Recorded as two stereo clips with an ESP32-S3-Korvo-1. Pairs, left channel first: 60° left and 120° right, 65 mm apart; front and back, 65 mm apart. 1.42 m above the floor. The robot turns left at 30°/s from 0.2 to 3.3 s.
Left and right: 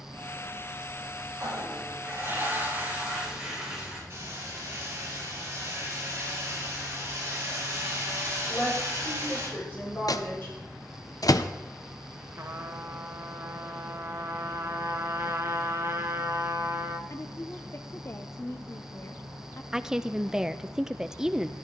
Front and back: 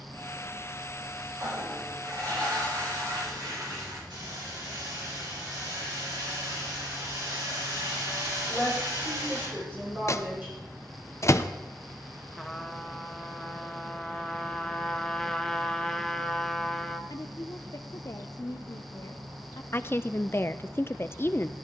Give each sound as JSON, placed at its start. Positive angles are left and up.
{"t": 1.4, "sound": "a toilet flushing", "azimuth_deg": -145, "distance_m": 5.0}
{"t": 4.1, "sound": "hammering", "azimuth_deg": -175, "distance_m": 8.0}
{"t": 8.5, "sound": "a woman speaking", "azimuth_deg": 120, "distance_m": 8.0}
{"t": 10.1, "sound": "a microwave", "azimuth_deg": 40, "distance_m": 0.6}
{"t": 12.4, "sound": "a trumpet", "azimuth_deg": -85, "distance_m": 1.0}
{"t": 17.1, "sound": "a woman speaking", "azimuth_deg": 15, "distance_m": 0.6}
{"t": 19.7, "sound": "a woman speaking", "azimuth_deg": -45, "distance_m": 0.5}